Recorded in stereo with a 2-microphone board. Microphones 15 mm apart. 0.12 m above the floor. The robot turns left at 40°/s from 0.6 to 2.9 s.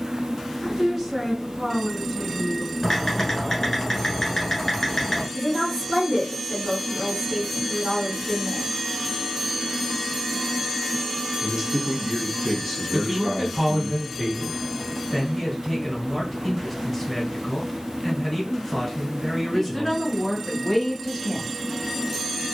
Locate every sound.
0.6 s a woman speaking: 10° right (ahead or behind), 1.7 m; by 2.7 s 15° right (ahead or behind), 1.7 m
2.8 s typing on a keyboard: 25° left (ahead or behind), 1.1 m
5.4 s a woman speaking: 15° left (ahead or behind), 1.6 m
11.4 s a man speaking: 40° right (ahead or behind), 1.8 m
12.9 s a man speaking: 5° left (ahead or behind), 1.4 m
15.1 s a man speaking: 5° right (ahead or behind), 1.3 m
19.5 s a woman speaking: 10° left (ahead or behind), 1.1 m